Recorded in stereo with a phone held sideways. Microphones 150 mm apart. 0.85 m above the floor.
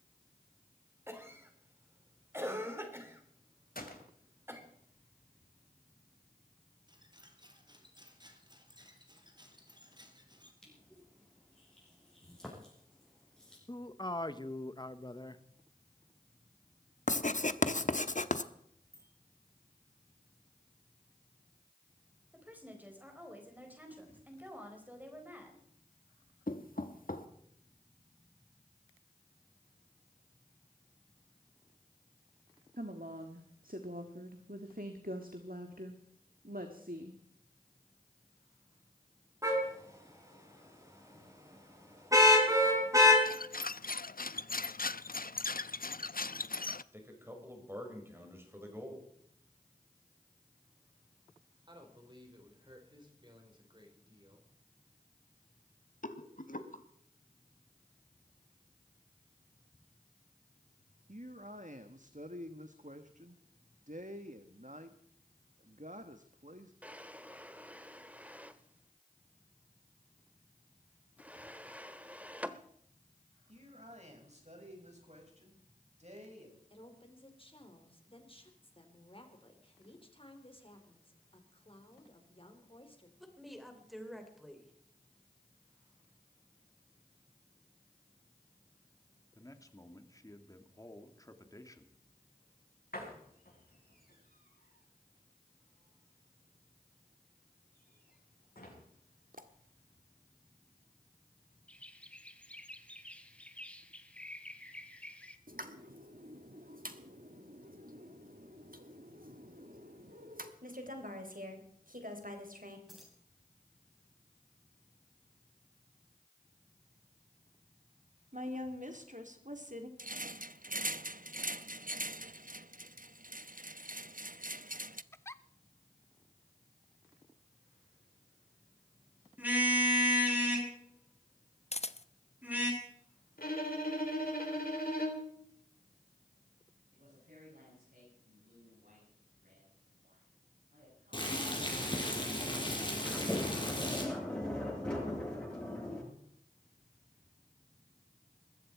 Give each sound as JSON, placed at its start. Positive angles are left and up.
{"t": 1.1, "sound": "a cough", "side_deg": -15, "distance_m": 3.5}
{"t": 3.8, "sound": "a gunshot", "side_deg": 75, "distance_m": 3.5}
{"t": 6.9, "sound": "a squeak", "side_deg": -30, "distance_m": 2.5}
{"t": 10.6, "sound": "crushing", "side_deg": 5, "distance_m": 7.0}
{"t": 13.7, "sound": "a man speaking", "side_deg": 30, "distance_m": 1.0}
{"t": 17.1, "sound": "writing", "side_deg": 55, "distance_m": 0.8}
{"t": 18.9, "sound": "a bicycle bell", "side_deg": -70, "distance_m": 7.0}
{"t": 22.3, "sound": "a woman speaking", "side_deg": -10, "distance_m": 4.0}
{"t": 26.5, "sound": "knocking", "side_deg": 70, "distance_m": 1.3}
{"t": 32.8, "sound": "a woman speaking", "side_deg": -70, "distance_m": 1.6}
{"t": 39.4, "sound": "a car horn", "side_deg": -20, "distance_m": 5.0}
{"t": 43.2, "sound": "a squeak", "side_deg": 75, "distance_m": 0.5}
{"t": 46.9, "sound": "a man speaking", "side_deg": -15, "distance_m": 5.0}
{"t": 51.7, "sound": "a man speaking", "side_deg": -30, "distance_m": 4.0}
{"t": 56.0, "sound": "a rattle", "side_deg": 60, "distance_m": 1.2}
{"t": 61.1, "sound": "a man speaking", "side_deg": -55, "distance_m": 1.0}
{"t": 66.8, "sound": "a drawer", "side_deg": -10, "distance_m": 1.0}
{"t": 73.5, "sound": "a man speaking", "side_deg": -50, "distance_m": 5.0}
{"t": 76.7, "sound": "a woman speaking", "side_deg": 40, "distance_m": 3.5}
{"t": 83.2, "sound": "a woman speaking", "side_deg": 0, "distance_m": 2.5}
{"t": 89.3, "sound": "a man speaking", "side_deg": 25, "distance_m": 1.9}
{"t": 92.9, "sound": "a door slam", "side_deg": 85, "distance_m": 6.5}
{"t": 99.3, "sound": "a pop", "side_deg": -70, "distance_m": 1.4}
{"t": 101.7, "sound": "a bird", "side_deg": 10, "distance_m": 1.3}
{"t": 105.5, "sound": "a pop", "side_deg": -70, "distance_m": 1.5}
{"t": 110.6, "sound": "a woman speaking", "side_deg": -65, "distance_m": 3.5}
{"t": 112.9, "sound": "keys jangling", "side_deg": 0, "distance_m": 8.0}
{"t": 118.3, "sound": "a woman speaking", "side_deg": -55, "distance_m": 2.5}
{"t": 120.0, "sound": "a rattle", "side_deg": -65, "distance_m": 0.6}
{"t": 125.1, "sound": "a giggle", "side_deg": 15, "distance_m": 0.6}
{"t": 129.4, "sound": "a car horn", "side_deg": -10, "distance_m": 5.5}
{"t": 131.7, "sound": "a camera shutter", "side_deg": 45, "distance_m": 0.7}
{"t": 133.4, "sound": "a violin", "side_deg": 80, "distance_m": 3.5}
{"t": 136.9, "sound": "a man speaking", "side_deg": -80, "distance_m": 8.0}
{"t": 141.1, "sound": "boiling", "side_deg": 30, "distance_m": 4.5}
{"t": 143.1, "sound": "a sliding door", "side_deg": 5, "distance_m": 9.0}